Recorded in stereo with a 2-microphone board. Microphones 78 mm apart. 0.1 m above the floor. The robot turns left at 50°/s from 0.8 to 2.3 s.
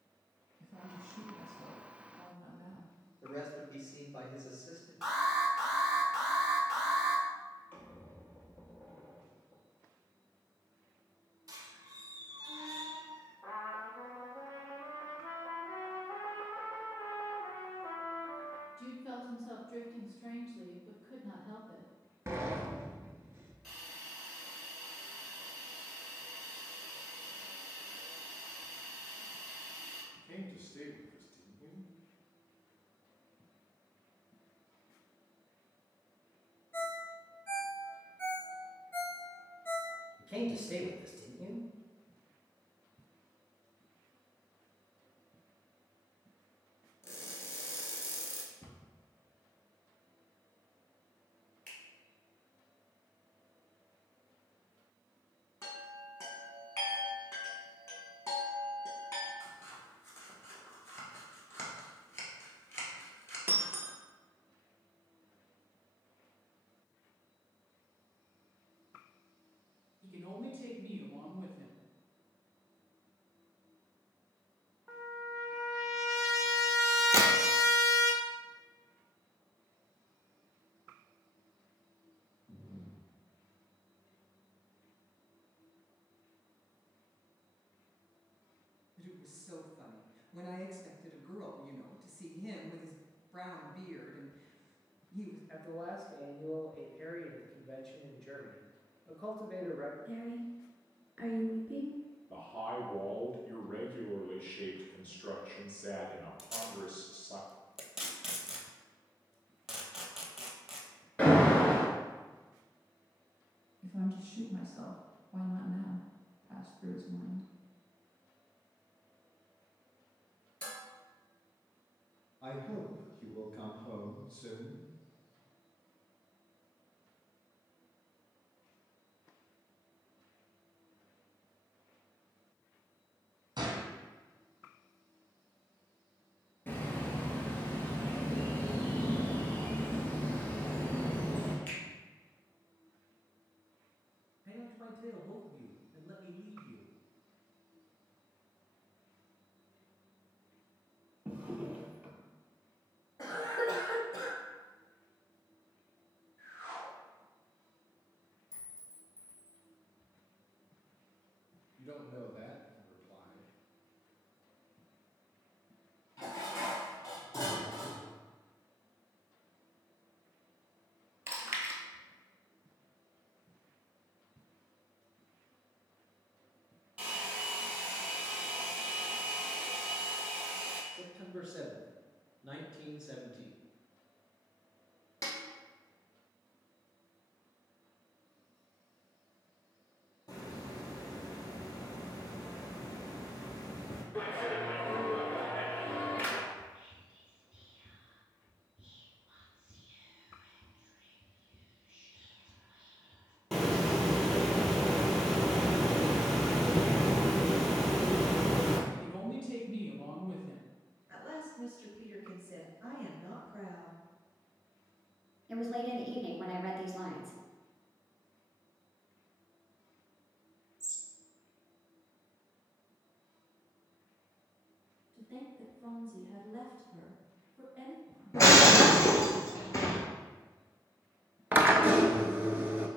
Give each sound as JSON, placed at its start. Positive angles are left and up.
{"t": 0.6, "sound": "a woman speaking", "azimuth_deg": -30, "distance_m": 1.4}
{"t": 3.2, "sound": "a man speaking", "side_deg": 40, "distance_m": 1.8}
{"t": 5.0, "sound": "an alarm", "side_deg": -5, "distance_m": 1.0}
{"t": 7.7, "sound": "a squeak", "side_deg": 25, "distance_m": 1.4}
{"t": 11.5, "sound": "a squeak", "side_deg": -50, "distance_m": 0.7}
{"t": 13.4, "sound": "a trumpet", "side_deg": 25, "distance_m": 0.9}
{"t": 18.8, "sound": "a woman speaking", "side_deg": 40, "distance_m": 1.8}
{"t": 22.3, "sound": "a sliding door", "side_deg": -35, "distance_m": 0.6}
{"t": 23.6, "sound": "a hiss", "side_deg": 5, "distance_m": 2.0}
{"t": 30.1, "sound": "a man speaking", "side_deg": 25, "distance_m": 1.4}
{"t": 36.7, "sound": "a ringtone", "side_deg": 30, "distance_m": 1.0}
{"t": 40.2, "sound": "a man speaking", "side_deg": -10, "distance_m": 1.3}
{"t": 47.0, "sound": "crushing", "side_deg": 35, "distance_m": 1.0}
{"t": 48.6, "sound": "a cupboard door", "side_deg": 35, "distance_m": 0.8}
{"t": 51.7, "sound": "a finger snap", "side_deg": 20, "distance_m": 1.5}
{"t": 55.6, "sound": "a chime", "side_deg": 40, "distance_m": 1.9}
{"t": 59.4, "sound": "scissors", "side_deg": 30, "distance_m": 1.2}
{"t": 63.5, "sound": "breaking glass", "side_deg": -25, "distance_m": 0.6}
{"t": 70.0, "sound": "a woman speaking", "side_deg": -25, "distance_m": 1.3}
{"t": 74.9, "sound": "a trumpet", "side_deg": -5, "distance_m": 0.8}
{"t": 77.1, "sound": "a crack", "side_deg": -45, "distance_m": 0.6}
{"t": 82.5, "sound": "breathing", "side_deg": 50, "distance_m": 1.9}
{"t": 89.0, "sound": "a woman speaking", "side_deg": 0, "distance_m": 1.4}
{"t": 95.5, "sound": "a man speaking", "side_deg": 5, "distance_m": 1.3}
{"t": 100.0, "sound": "a woman speaking", "side_deg": -20, "distance_m": 1.1}
{"t": 102.3, "sound": "a man speaking", "side_deg": 20, "distance_m": 1.2}
{"t": 106.4, "sound": "tape being pulled", "side_deg": -5, "distance_m": 0.9}
{"t": 111.2, "sound": "an alarm", "side_deg": 20, "distance_m": 0.9}
{"t": 113.8, "sound": "a woman speaking", "side_deg": -10, "distance_m": 1.5}
{"t": 120.6, "sound": "dishes clattering", "side_deg": 15, "distance_m": 1.2}
{"t": 122.4, "sound": "a man speaking", "side_deg": 15, "distance_m": 1.8}
{"t": 133.6, "sound": "a gunshot", "side_deg": -65, "distance_m": 1.1}
{"t": 136.7, "sound": "a bird", "side_deg": 25, "distance_m": 0.9}
{"t": 141.7, "sound": "a finger snap", "side_deg": 25, "distance_m": 2.0}
{"t": 144.4, "sound": "a man speaking", "side_deg": -30, "distance_m": 1.8}
{"t": 151.2, "sound": "a drawer", "side_deg": -20, "distance_m": 0.6}
{"t": 153.2, "sound": "a cough", "side_deg": 50, "distance_m": 1.7}
{"t": 156.4, "sound": "a whoosh", "side_deg": 30, "distance_m": 1.6}
{"t": 158.5, "sound": "a clink", "side_deg": 45, "distance_m": 1.2}
{"t": 161.8, "sound": "a man speaking", "side_deg": 40, "distance_m": 1.6}
{"t": 166.2, "sound": "dishes clattering", "side_deg": 45, "distance_m": 1.4}
{"t": 171.3, "sound": "chewing", "side_deg": -30, "distance_m": 0.9}
{"t": 177.0, "sound": "a hair dryer", "side_deg": -15, "distance_m": 1.2}
{"t": 180.9, "sound": "a man speaking", "side_deg": -10, "distance_m": 1.1}
{"t": 185.2, "sound": "a snare drum", "side_deg": 45, "distance_m": 1.4}
{"t": 190.3, "sound": "a hiss", "side_deg": 55, "distance_m": 1.2}
{"t": 194.1, "sound": "a clap", "side_deg": 25, "distance_m": 1.0}
{"t": 196.5, "sound": "whispering", "side_deg": -15, "distance_m": 1.1}
{"t": 203.5, "sound": "a hiss", "side_deg": 5, "distance_m": 0.8}
{"t": 208.9, "sound": "a woman speaking", "side_deg": 5, "distance_m": 1.8}
{"t": 211.1, "sound": "a woman speaking", "side_deg": -20, "distance_m": 1.6}
{"t": 215.5, "sound": "a woman speaking", "side_deg": -5, "distance_m": 1.1}
{"t": 220.8, "sound": "a bird", "side_deg": -60, "distance_m": 0.8}
{"t": 225.1, "sound": "a woman speaking", "side_deg": -20, "distance_m": 1.7}
{"t": 228.3, "sound": "breaking glass", "side_deg": 45, "distance_m": 0.9}
{"t": 231.5, "sound": "a drill", "side_deg": -25, "distance_m": 0.5}